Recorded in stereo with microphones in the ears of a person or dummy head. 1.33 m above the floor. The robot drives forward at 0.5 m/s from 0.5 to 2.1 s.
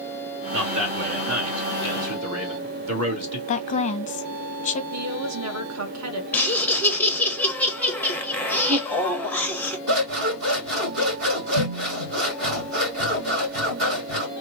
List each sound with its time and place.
0.5 s a man speaking: 70° right (ahead or behind), 2.5 m; by 3.4 s 85° right, 2 m
3.5 s a woman speaking: 40° left (ahead or behind), 0.7 m
4.9 s a woman speaking: 75° right (ahead or behind), 0.8 m
6.3 s laughter: 10° left (ahead or behind), 1.0 m
9.9 s scissors: 65° right (ahead or behind), 2.5 m